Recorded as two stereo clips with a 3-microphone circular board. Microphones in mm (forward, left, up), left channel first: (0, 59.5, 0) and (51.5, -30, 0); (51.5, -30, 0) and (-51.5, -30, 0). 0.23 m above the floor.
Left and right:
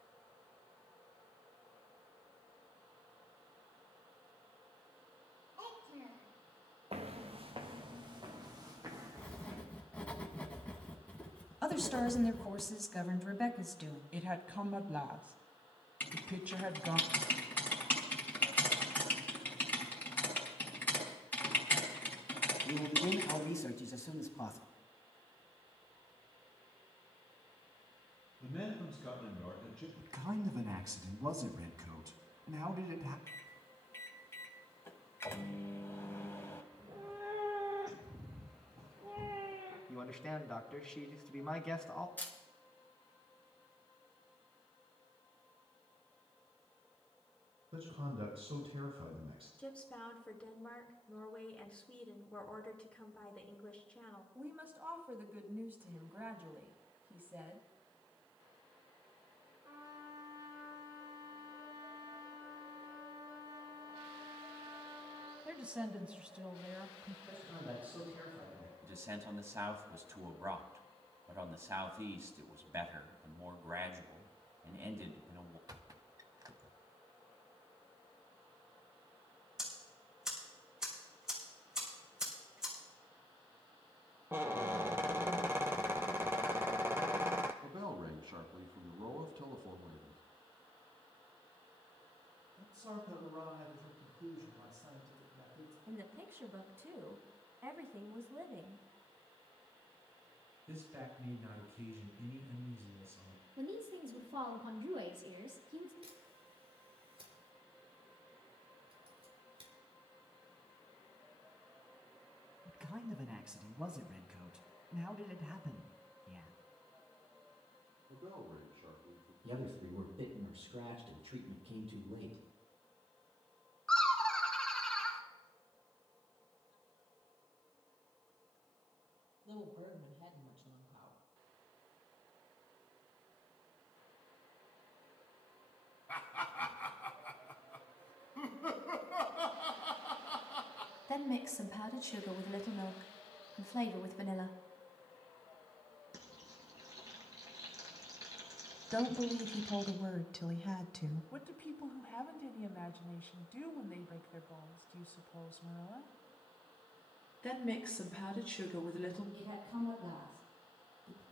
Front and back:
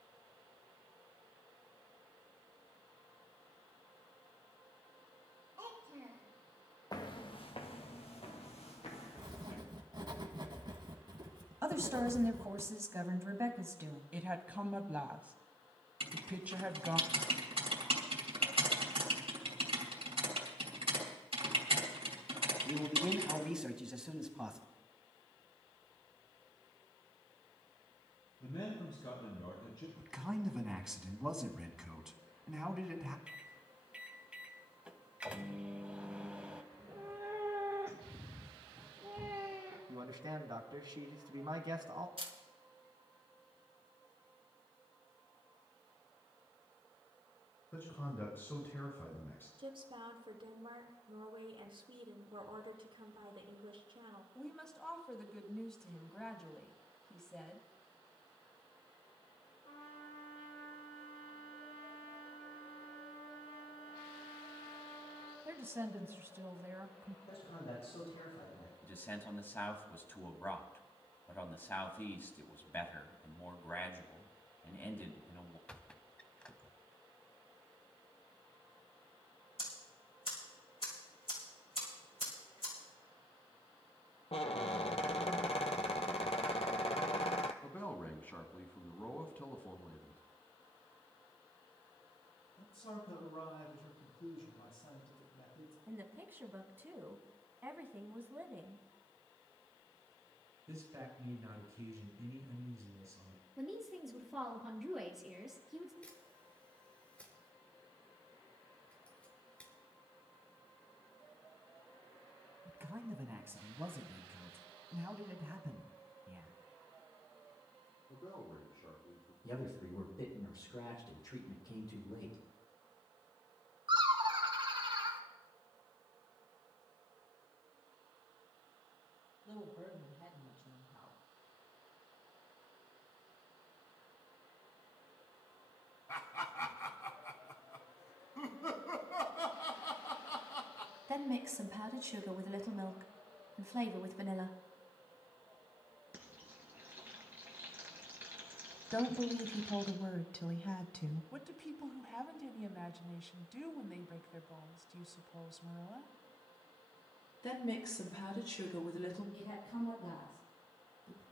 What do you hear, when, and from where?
5.6 s a child speaking: 120° right, 4.5 m
6.9 s footsteps: 50° right, 1.4 m; by 9.6 s straight ahead, 4 m
9.2 s writing: 170° right, 1.7 m
11.6 s a woman speaking: 155° right, 1.5 m
14.1 s a woman speaking: 120° right, 1.2 m
16.0 s writing: 170° right, 4 m
22.6 s a man speaking: 105° left, 1.5 m
28.4 s a man speaking: 40° left, 4 m
30.0 s a man speaking: 100° right, 1.9 m
33.3 s a microwave: 120° left, 1.3 m
36.7 s a cat meowing: 115° right, 4.5 m
39.9 s a man speaking: 160° right, 1.9 m
42.2 s a camera shutter: 170° right, 2.5 m
47.7 s a man speaking: 65° right, 4 m
49.6 s a woman speaking: 160° right, 3.5 m
54.4 s a woman speaking: 70° right, 1.4 m
59.6 s a trumpet: 10° right, 3.5 m
65.5 s a woman speaking: 130° right, 1.5 m
67.3 s a man speaking: 15° left, 8.5 m
68.8 s a man speaking: 45° right, 1.7 m
75.7 s a squeak: 75° right, 0.8 m
79.6 s ticking: 25° left, 5 m
84.3 s a squeak: 10° left, 1.0 m
87.6 s a man speaking: 65° right, 1.8 m
92.6 s a man speaking: 10° right, 7.5 m
95.9 s a woman speaking: 120° right, 1.7 m
100.7 s a man speaking: 125° right, 4.5 m
103.6 s a woman speaking: 95° right, 4 m
106.0 s a camera shutter: 75° right, 4 m
112.7 s a man speaking: 135° right, 1.2 m
118.1 s a man speaking: 40° right, 4 m
119.4 s a man speaking: 50° right, 7 m
123.9 s laughter: 160° right, 2 m
129.4 s a woman speaking: 75° right, 6.5 m
136.1 s laughter: 55° left, 2.5 m
141.1 s a woman speaking: 150° left, 1.7 m
146.1 s frying: 110° right, 2.5 m
148.9 s a woman speaking: 45° left, 1.0 m
151.3 s a woman speaking: 90° left, 1.0 m
157.4 s a woman speaking: 45° left, 3 m
159.3 s a woman speaking: 25° right, 6 m